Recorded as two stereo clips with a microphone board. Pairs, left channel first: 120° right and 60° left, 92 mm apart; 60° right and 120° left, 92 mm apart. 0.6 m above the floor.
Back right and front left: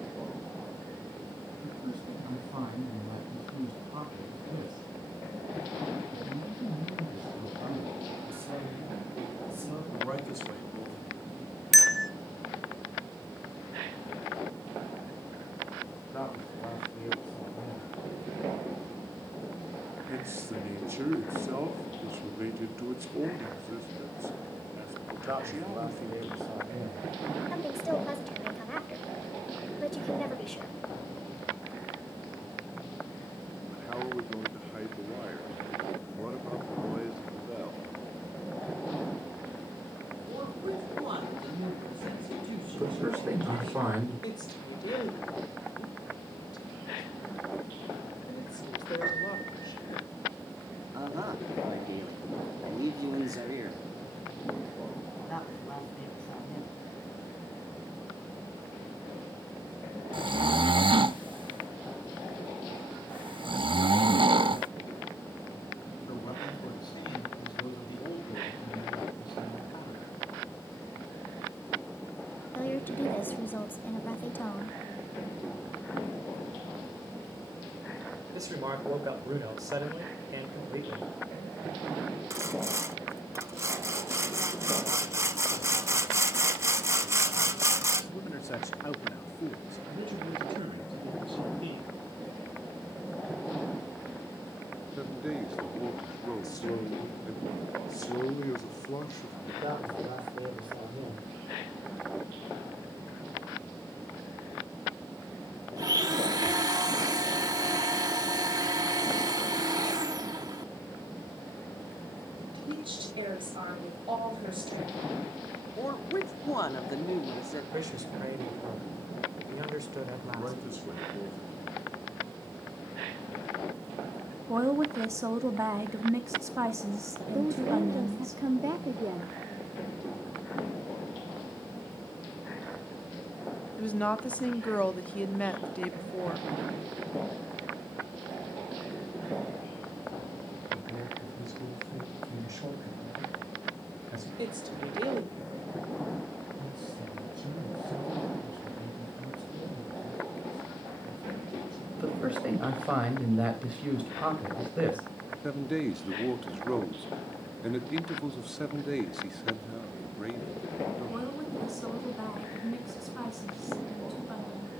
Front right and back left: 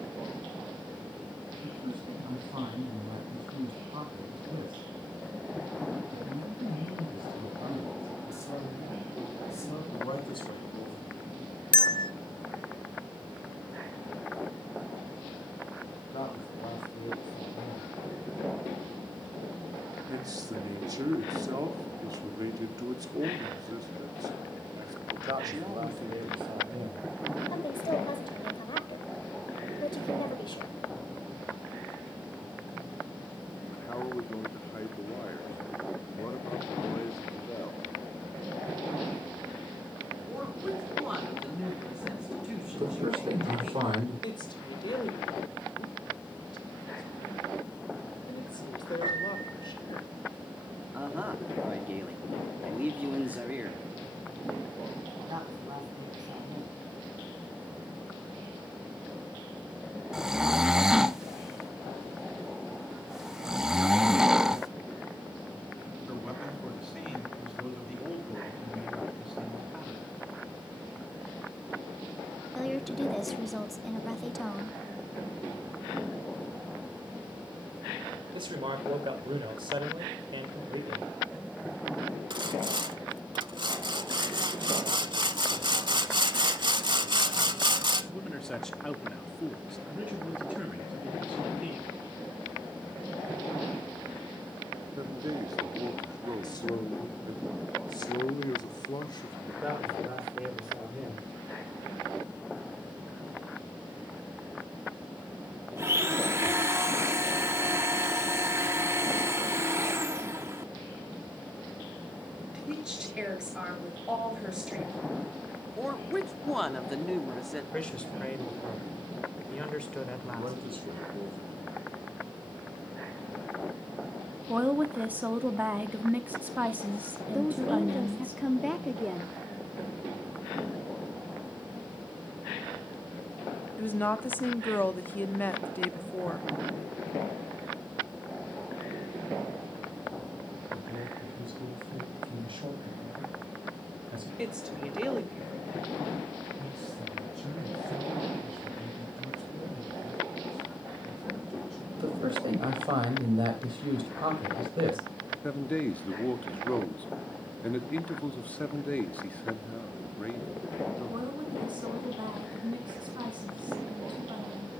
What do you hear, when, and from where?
1.5 s a man speaking: 95° left, 5.5 m
8.2 s a man speaking: straight ahead, 5 m
9.9 s a man speaking: 30° right, 5 m
11.7 s a bell: 30° right, 0.6 m
16.1 s a woman speaking: 45° right, 3.5 m
20.1 s a man speaking: 110° left, 1.5 m
25.3 s a woman speaking: 110° left, 3 m
27.5 s a woman speaking: 35° right, 2.5 m
33.7 s a man speaking: 15° right, 1.0 m
40.3 s a woman speaking: 40° left, 7.5 m
42.7 s a man speaking: 130° left, 8 m
44.2 s a woman speaking: 85° right, 3 m
49.0 s a piano: 145° left, 5.5 m
50.9 s a man speaking: 60° left, 1.5 m
55.3 s a woman speaking: 160° left, 4 m
60.1 s snoring: 35° left, 0.6 m
66.1 s a man speaking: 160° right, 5.5 m
72.5 s a woman speaking: 145° right, 0.9 m
78.3 s a man speaking: 105° left, 2.0 m
82.3 s sawing: 115° left, 0.7 m
88.1 s a man speaking: 140° right, 0.7 m
89.9 s a man speaking: 45° left, 6.5 m
95.0 s a man speaking: 140° left, 0.8 m
96.3 s a man speaking: 85° right, 1.3 m
99.6 s a woman speaking: 40° left, 8 m
105.8 s a blender: 75° left, 0.9 m
112.4 s a woman speaking: 40° left, 8 m
115.8 s a woman speaking: 145° right, 0.8 m
117.7 s a man speaking: 20° left, 1.9 m
120.2 s a man speaking: 125° left, 6.5 m
124.5 s a woman speaking: 70° left, 0.9 m
127.3 s a woman speaking: 40° left, 0.7 m
133.8 s a woman speaking: 75° right, 0.6 m
140.7 s a man speaking: 110° left, 4.5 m
144.4 s a woman speaking: 40° left, 1.8 m
146.6 s a man speaking: 30° left, 7.5 m
151.9 s a man speaking: 135° left, 3.5 m
155.4 s a man speaking: 15° right, 0.8 m
161.1 s a woman speaking: 150° left, 6 m